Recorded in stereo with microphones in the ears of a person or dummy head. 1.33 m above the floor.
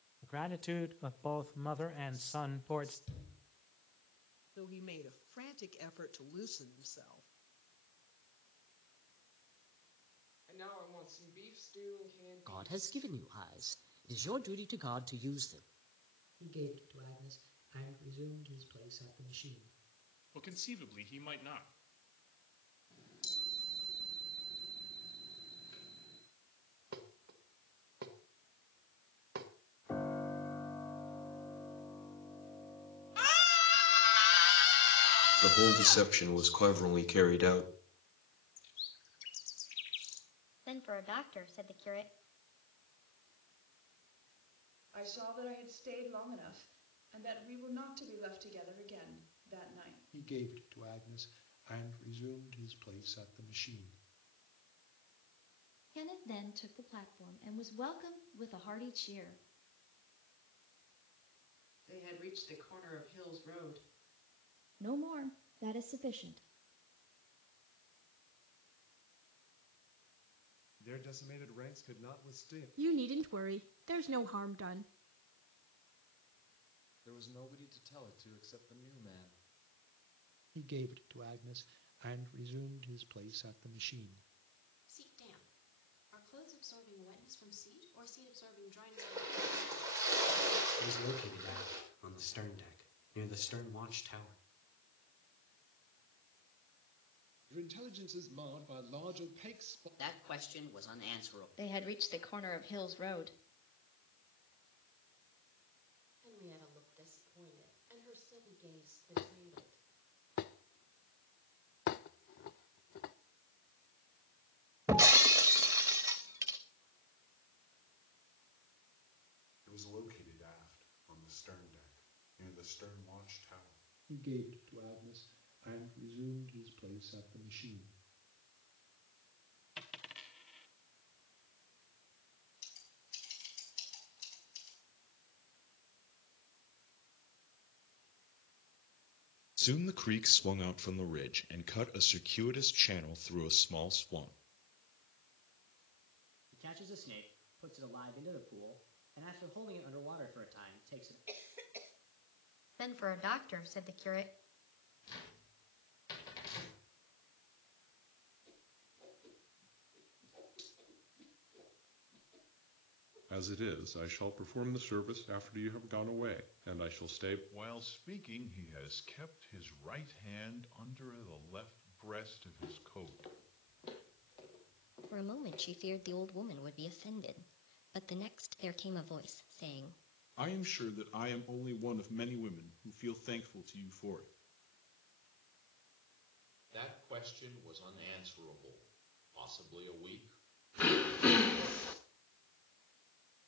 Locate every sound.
0.2 s a man speaking: 5° left (ahead or behind), 0.8 m
3.1 s a thud: 35° left (ahead or behind), 9.5 m
4.6 s a woman speaking: 85° left, 1.3 m
10.5 s a woman speaking: 20° left (ahead or behind), 4.5 m
12.5 s a man speaking: 20° right (ahead or behind), 0.6 m
16.4 s a man speaking: 70° right (ahead or behind), 4.5 m
20.3 s a man speaking: 50° left (ahead or behind), 1.8 m
22.9 s a chime: 20° left (ahead or behind), 9 m
26.9 s dishes clattering: 55° right (ahead or behind), 1.5 m
29.9 s a piano: 15° left (ahead or behind), 1.4 m
33.2 s a scream: 60° left (ahead or behind), 2.5 m
35.4 s a man speaking: 85° left, 2.5 m
38.6 s a bird: 75° left (ahead or behind), 2 m
40.7 s a woman speaking: 35° left (ahead or behind), 1.5 m
44.9 s a woman speaking: 50° right (ahead or behind), 5 m
50.1 s a man speaking: 65° left (ahead or behind), 2.5 m
56.0 s a woman speaking: 50° left (ahead or behind), 1.7 m
61.9 s a woman speaking: 60° left (ahead or behind), 9.5 m
64.8 s a woman speaking: 45° right (ahead or behind), 0.8 m
70.8 s a man speaking: 60° left (ahead or behind), 1.2 m
72.8 s a woman speaking: 70° right (ahead or behind), 0.6 m
77.0 s a man speaking: 25° left (ahead or behind), 3 m
80.5 s a man speaking: 60° right (ahead or behind), 0.7 m
84.9 s a woman speaking: 85° left, 4.5 m
89.0 s a splash: 20° right (ahead or behind), 5.5 m
90.8 s a man speaking: 65° left (ahead or behind), 3 m
97.5 s a man speaking: 40° right (ahead or behind), 2.0 m
100.0 s a man speaking: 80° left, 2.5 m
101.6 s a woman speaking: 20° left (ahead or behind), 1.7 m
106.2 s a woman speaking: 10° right (ahead or behind), 5.5 m
109.2 s dishes clattering: 50° left (ahead or behind), 0.6 m
114.9 s breaking glass: 15° right (ahead or behind), 1.2 m
119.7 s a man speaking: 75° left (ahead or behind), 5.5 m
124.1 s a man speaking: 65° right (ahead or behind), 1.9 m
129.8 s a dropped coin: centre (ahead or behind), 1.6 m
132.6 s scissors: 60° left (ahead or behind), 6 m
139.6 s a man speaking: 50° left (ahead or behind), 0.9 m
146.5 s a man speaking: 80° right, 1.4 m
151.3 s a cough: 15° right (ahead or behind), 1.8 m
152.8 s a woman speaking: 75° left (ahead or behind), 1.8 m
155.1 s a cupboard door: 25° left (ahead or behind), 6.5 m
158.4 s a whoosh: 5° left (ahead or behind), 8.5 m
163.3 s a man speaking: 60° right (ahead or behind), 1.0 m
167.5 s a man speaking: 10° left (ahead or behind), 1.4 m
172.6 s footsteps: 45° left (ahead or behind), 3.5 m; by 176.1 s 15° left (ahead or behind), 4.5 m
175.1 s a woman speaking: 75° left (ahead or behind), 1.0 m
180.4 s a man speaking: 55° left (ahead or behind), 1.3 m
186.7 s a man speaking: 30° right (ahead or behind), 3.5 m
190.8 s throat clearing: 10° left (ahead or behind), 1.1 m